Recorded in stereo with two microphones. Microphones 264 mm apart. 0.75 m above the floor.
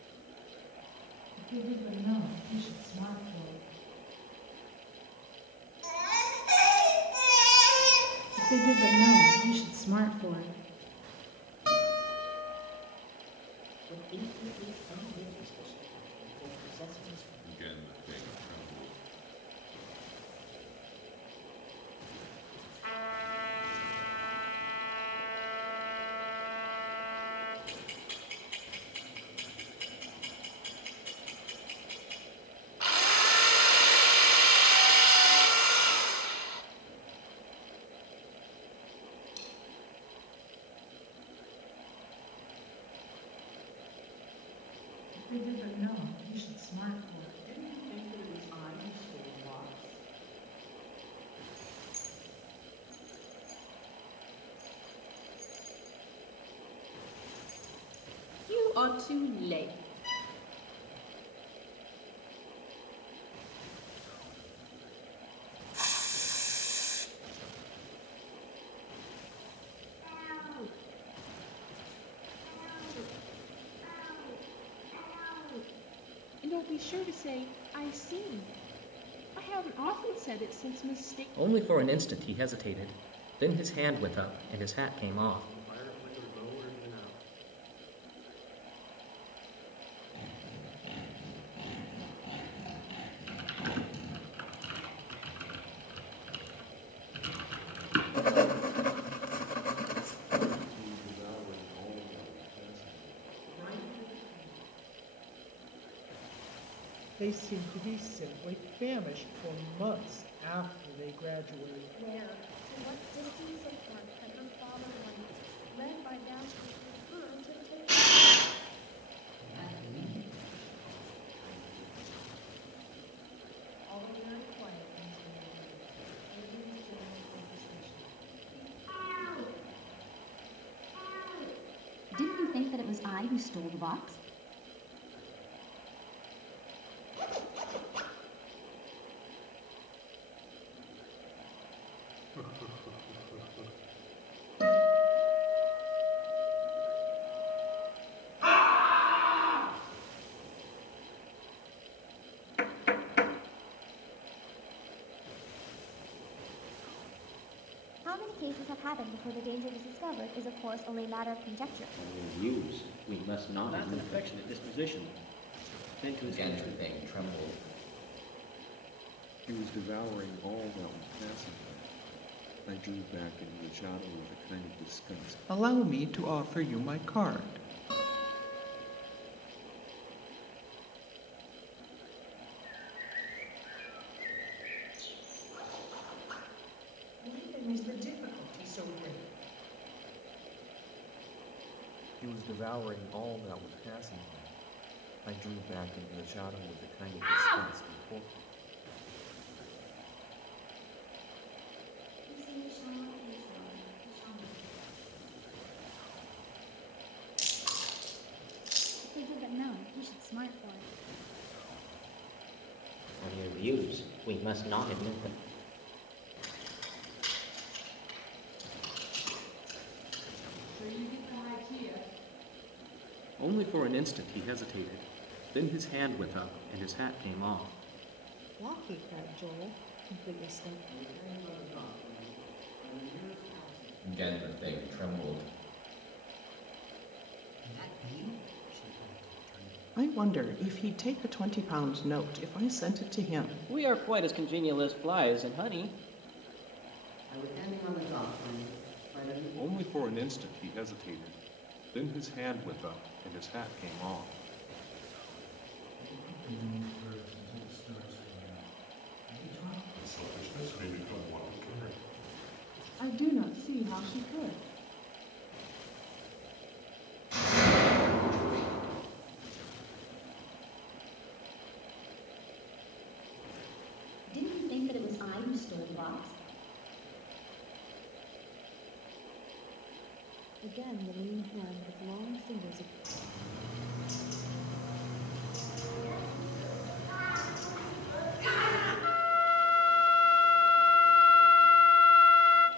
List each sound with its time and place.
1.4 s a woman speaking: 80° right, 4 m
5.8 s a baby crying: 45° right (ahead or behind), 2 m
8.4 s a woman speaking: 50° right (ahead or behind), 1.1 m
11.7 s a guitar: 75° left (ahead or behind), 4 m
13.9 s a man speaking: 20° left (ahead or behind), 1.5 m
17.4 s a man speaking: 40° left (ahead or behind), 1.7 m
22.8 s a trumpet: 65° left (ahead or behind), 2.5 m
27.7 s ticking: 5° right (ahead or behind), 5 m
32.8 s a drill: 85° right, 1.0 m
39.4 s a dropped coin: 25° left (ahead or behind), 4.5 m
45.1 s a woman speaking: 75° left (ahead or behind), 4 m
47.4 s a woman speaking: 5° left (ahead or behind), 2.5 m
51.6 s keys jangling: 85° left, 2 m
58.5 s a woman speaking: 70° left (ahead or behind), 1.4 m
60.0 s a violin: 50° left (ahead or behind), 0.7 m
65.7 s a hiss: 10° right (ahead or behind), 0.6 m
69.9 s a cat meowing: 30° left (ahead or behind), 2.5 m
76.4 s a woman speaking: 30° left (ahead or behind), 0.6 m
81.4 s a man speaking: 45° right (ahead or behind), 0.7 m
85.6 s a man speaking: 60° left (ahead or behind), 1.9 m
90.2 s sawing: 20° left (ahead or behind), 3 m
93.3 s typing on a keyboard: 80° right, 2 m
98.1 s writing: 30° left (ahead or behind), 0.8 m
100.8 s a man speaking: 25° right (ahead or behind), 1.7 m
103.2 s a woman speaking: 45° left (ahead or behind), 7.5 m
107.2 s a woman speaking: 25° right (ahead or behind), 0.7 m
111.9 s a woman speaking: 50° left (ahead or behind), 1.4 m
117.9 s a camera shutter: 60° right (ahead or behind), 1.1 m
119.4 s a man speaking: 45° right (ahead or behind), 5.5 m
123.9 s a woman speaking: 75° left (ahead or behind), 2.5 m
128.8 s a cat meowing: 50° left (ahead or behind), 3.5 m
132.1 s a woman speaking: 10° right (ahead or behind), 0.7 m
137.2 s a zipper: 30° right (ahead or behind), 1.3 m
142.3 s laughter: centre (ahead or behind), 1.4 m
144.6 s a guitar: 30° right (ahead or behind), 5 m
148.4 s a scream: 65° left (ahead or behind), 3.5 m
152.6 s knocking: 40° left (ahead or behind), 0.5 m
158.1 s a woman speaking: 10° right (ahead or behind), 0.7 m
162.0 s a man speaking: 40° left (ahead or behind), 1.3 m
163.7 s a man speaking: 35° left (ahead or behind), 1.2 m
166.2 s a man speaking: 80° left, 3 m
169.5 s a man speaking: 35° left (ahead or behind), 0.7 m
175.5 s a woman speaking: centre (ahead or behind), 0.9 m
177.9 s a guitar: 15° left (ahead or behind), 3.5 m
182.6 s a bird: 75° left (ahead or behind), 3 m
185.5 s a zipper: 50° right (ahead or behind), 5.5 m
187.2 s a woman speaking: 30° right (ahead or behind), 3 m
192.2 s a man speaking: 10° left (ahead or behind), 0.8 m
197.2 s a shout: 45° left (ahead or behind), 1.5 m
202.3 s a woman speaking: 65° left (ahead or behind), 7.5 m
207.4 s chewing: 75° left (ahead or behind), 4 m
209.0 s a woman speaking: 45° right (ahead or behind), 0.6 m
213.2 s a man speaking: 25° left (ahead or behind), 1.2 m
216.4 s a crack: 55° left (ahead or behind), 7 m
220.5 s a woman speaking: 50° left (ahead or behind), 7 m
223.4 s a man speaking: 50° right (ahead or behind), 0.7 m
228.6 s a woman speaking: 25° right (ahead or behind), 0.8 m
230.9 s a man speaking: 40° left (ahead or behind), 6.5 m
234.0 s a man speaking: 20° right (ahead or behind), 3.5 m
237.6 s a man speaking: 60° right (ahead or behind), 1.7 m
240.0 s a woman speaking: centre (ahead or behind), 0.9 m
243.7 s a man speaking: 20° right (ahead or behind), 0.7 m
247.3 s a man speaking: 40° right (ahead or behind), 4.5 m
249.6 s a man speaking: centre (ahead or behind), 1.0 m
256.0 s a man speaking: 50° right (ahead or behind), 4.5 m
260.0 s a man speaking: 80° left, 3.5 m
263.0 s a woman speaking: 15° left (ahead or behind), 1.7 m
267.3 s a whoosh: 40° right (ahead or behind), 4.5 m
274.3 s a woman speaking: 50° left (ahead or behind), 1.5 m
280.6 s a woman speaking: 20° right (ahead or behind), 0.9 m
283.0 s a bird: 85° left, 5 m
289.0 s a flute: 60° left (ahead or behind), 0.9 m